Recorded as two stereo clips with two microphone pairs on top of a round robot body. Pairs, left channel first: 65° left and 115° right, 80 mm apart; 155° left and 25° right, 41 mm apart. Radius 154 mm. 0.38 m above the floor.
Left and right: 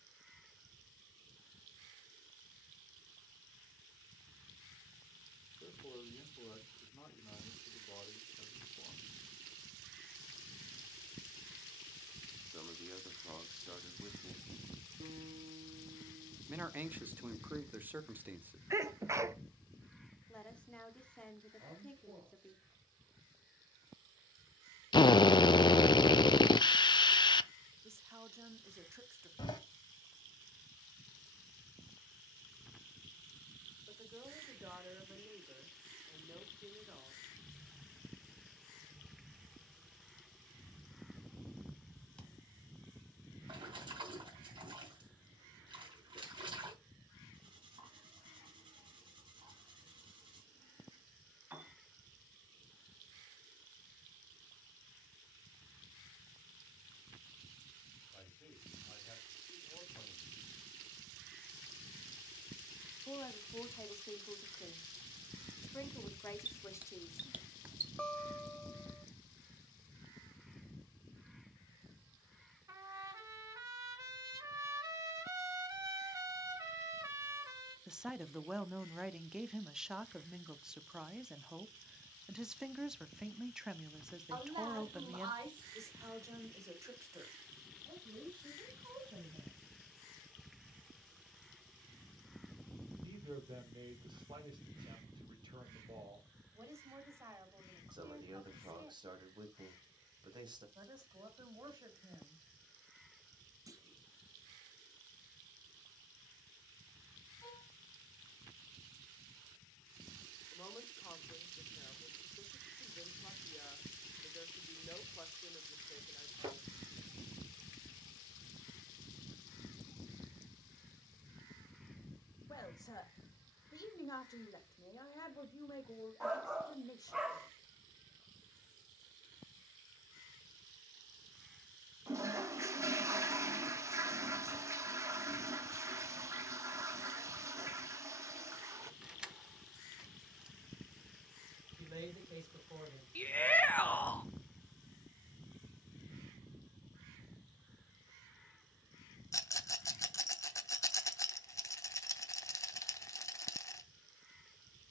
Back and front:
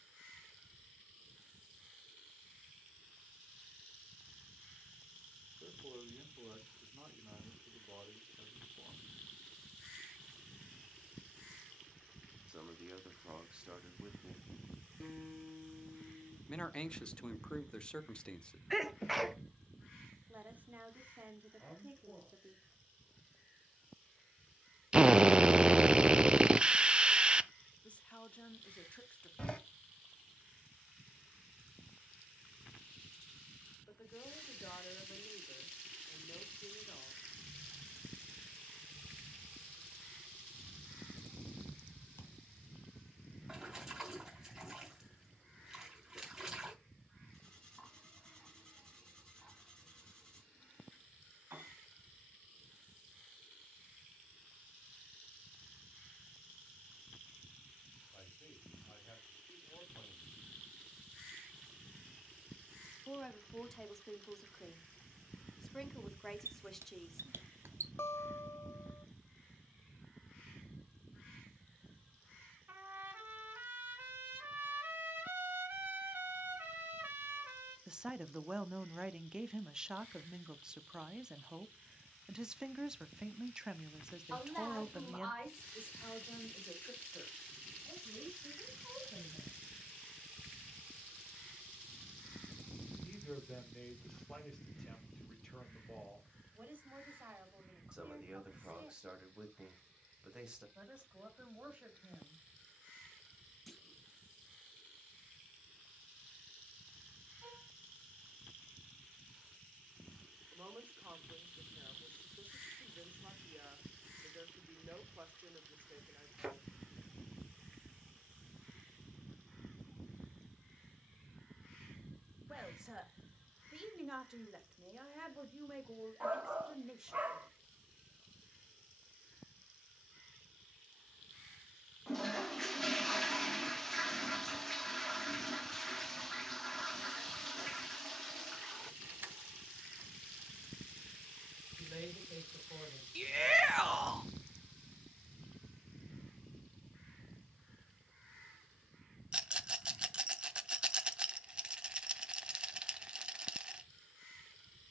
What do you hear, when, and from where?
5.6 s a man speaking: 25° left, 1.7 m
12.5 s a man speaking: 30° right, 1.4 m
15.0 s a guitar: 120° right, 2 m
16.5 s a man speaking: 160° right, 0.8 m
18.7 s a sneeze: 100° right, 0.8 m
20.3 s a woman speaking: 5° right, 2.0 m
21.6 s a man speaking: 105° right, 2.5 m
24.9 s a drill: 45° left, 0.5 m
27.8 s a woman speaking: 155° right, 1.2 m
29.4 s a door slam: 90° left, 1.9 m
33.9 s a woman speaking: 175° right, 2 m
37.4 s an explosion: 20° right, 1.7 m
42.2 s a thud: 145° left, 1.6 m
43.5 s a splash: 100° right, 3.5 m
47.3 s cutlery clinking: 130° right, 4 m
51.5 s a piano: 50° right, 2.5 m
58.1 s a man speaking: 130° left, 3 m
63.1 s a woman speaking: 75° left, 1.7 m
66.5 s a squeak: 45° right, 0.6 m
68.0 s a guitar: 140° left, 0.5 m
72.7 s a trumpet: 65° right, 2.5 m
77.9 s a woman speaking: 30° right, 0.9 m
84.3 s a woman speaking: 110° right, 4 m
85.7 s a woman speaking: 165° right, 2.5 m
87.8 s a woman speaking: 105° right, 4 m
93.0 s a man speaking: 120° right, 3 m
96.5 s a woman speaking: 65° right, 3 m
97.9 s a man speaking: 90° right, 2.5 m
100.8 s a woman speaking: 85° right, 4 m
103.7 s a clunk: 110° right, 1.5 m
107.4 s a violin: 20° left, 2 m
110.5 s a woman speaking: straight ahead, 1.9 m
116.4 s a thud: 105° right, 3.5 m
122.5 s a woman speaking: 50° left, 2.5 m
126.2 s a shout: 30° right, 1.5 m
132.1 s a toilet flushing: 120° right, 0.9 m
139.0 s keys jangling: 35° right, 1.3 m
141.8 s a man speaking: 80° right, 4 m
143.2 s a shout: 35° left, 1.0 m
149.3 s a rattle: 35° left, 1.0 m